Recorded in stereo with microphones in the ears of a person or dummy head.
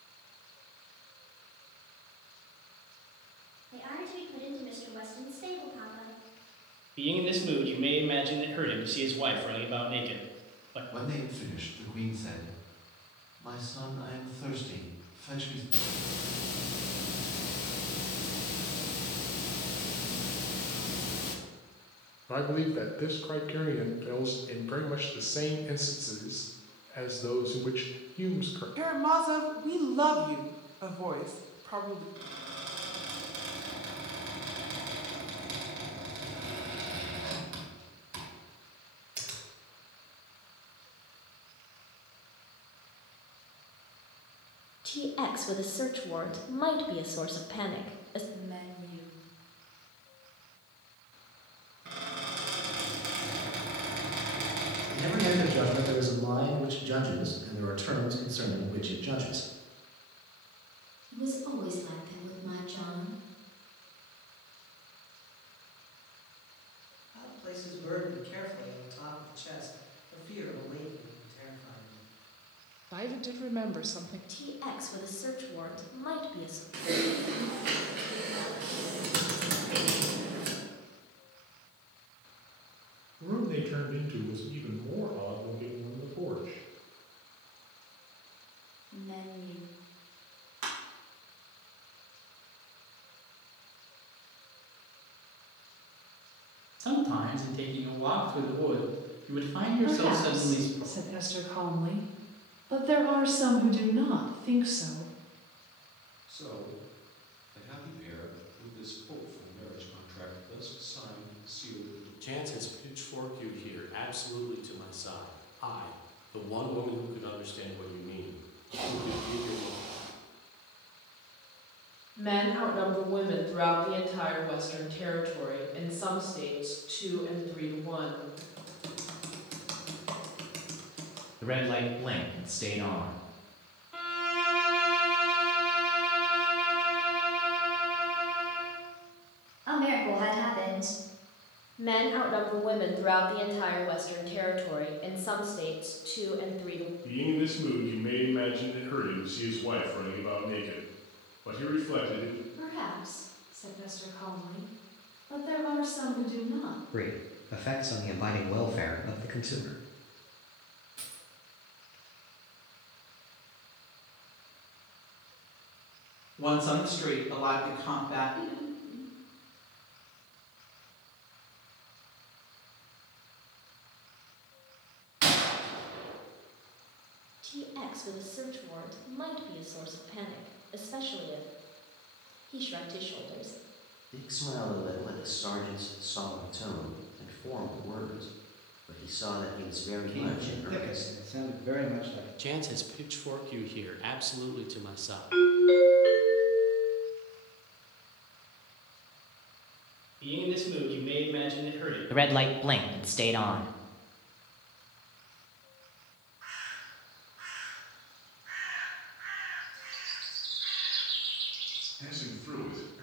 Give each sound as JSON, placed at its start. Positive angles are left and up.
{"t": 3.7, "sound": "a woman speaking", "side_deg": -55, "distance_m": 2.5}
{"t": 7.0, "sound": "a man speaking", "side_deg": -35, "distance_m": 1.1}
{"t": 10.9, "sound": "a man speaking", "side_deg": 0, "distance_m": 2.5}
{"t": 15.7, "sound": "a hiss", "side_deg": 55, "distance_m": 1.0}
{"t": 22.3, "sound": "a man speaking", "side_deg": 15, "distance_m": 0.9}
{"t": 28.8, "sound": "a woman speaking", "side_deg": -25, "distance_m": 0.6}
{"t": 32.1, "sound": "a squeak", "side_deg": -70, "distance_m": 1.9}
{"t": 39.1, "sound": "a finger snap", "side_deg": -15, "distance_m": 1.8}
{"t": 44.9, "sound": "a woman speaking", "side_deg": 25, "distance_m": 0.7}
{"t": 48.3, "sound": "a woman speaking", "side_deg": -80, "distance_m": 1.7}
{"t": 51.9, "sound": "a squeak", "side_deg": -55, "distance_m": 1.4}
{"t": 54.9, "sound": "a man speaking", "side_deg": -85, "distance_m": 1.6}
{"t": 61.1, "sound": "a woman speaking", "side_deg": -70, "distance_m": 1.6}
{"t": 67.1, "sound": "a man speaking", "side_deg": 75, "distance_m": 3.0}
{"t": 72.9, "sound": "a woman speaking", "side_deg": -15, "distance_m": 0.5}
{"t": 74.3, "sound": "a woman speaking", "side_deg": 65, "distance_m": 1.1}
{"t": 76.7, "sound": "typing on a keyboard", "side_deg": -45, "distance_m": 0.9}
{"t": 83.2, "sound": "a man speaking", "side_deg": -60, "distance_m": 1.6}
{"t": 88.9, "sound": "a woman speaking", "side_deg": 50, "distance_m": 1.6}
{"t": 90.6, "sound": "crushing", "side_deg": -50, "distance_m": 1.7}
{"t": 96.8, "sound": "a man speaking", "side_deg": -70, "distance_m": 1.5}
{"t": 99.8, "sound": "a woman speaking", "side_deg": -45, "distance_m": 1.4}
{"t": 106.3, "sound": "a man speaking", "side_deg": 0, "distance_m": 3.0}
{"t": 112.2, "sound": "a man speaking", "side_deg": 65, "distance_m": 1.0}
{"t": 118.7, "sound": "a splash", "side_deg": -25, "distance_m": 0.9}
{"t": 122.2, "sound": "a woman speaking", "side_deg": 5, "distance_m": 2.5}
{"t": 128.4, "sound": "typing on a keyboard", "side_deg": -40, "distance_m": 1.0}
{"t": 131.4, "sound": "a man speaking", "side_deg": 5, "distance_m": 0.7}
{"t": 133.9, "sound": "a violin", "side_deg": 0, "distance_m": 0.5}
{"t": 139.7, "sound": "a woman speaking", "side_deg": -40, "distance_m": 2.5}
{"t": 141.8, "sound": "a woman speaking", "side_deg": 25, "distance_m": 0.8}
{"t": 147.0, "sound": "a man speaking", "side_deg": 70, "distance_m": 1.0}
{"t": 152.6, "sound": "a woman speaking", "side_deg": 25, "distance_m": 2.5}
{"t": 156.9, "sound": "a man speaking", "side_deg": 55, "distance_m": 0.6}
{"t": 161.0, "sound": "a dropped coin", "side_deg": -15, "distance_m": 1.2}
{"t": 166.4, "sound": "a woman speaking", "side_deg": 25, "distance_m": 2.0}
{"t": 168.3, "sound": "laughter", "side_deg": 80, "distance_m": 2.0}
{"t": 175.2, "sound": "a gunshot", "side_deg": -55, "distance_m": 1.1}
{"t": 177.4, "sound": "a woman speaking", "side_deg": -20, "distance_m": 1.2}
{"t": 184.1, "sound": "a man speaking", "side_deg": 20, "distance_m": 1.1}
{"t": 190.1, "sound": "a man speaking", "side_deg": -65, "distance_m": 0.9}
{"t": 192.4, "sound": "a man speaking", "side_deg": -60, "distance_m": 0.6}
{"t": 195.3, "sound": "a doorbell", "side_deg": 15, "distance_m": 1.1}
{"t": 200.2, "sound": "a man speaking", "side_deg": -60, "distance_m": 1.9}
{"t": 202.1, "sound": "a man speaking", "side_deg": 10, "distance_m": 0.5}
{"t": 206.4, "sound": "a bird", "side_deg": -60, "distance_m": 1.0}
{"t": 212.0, "sound": "a man speaking", "side_deg": -25, "distance_m": 2.5}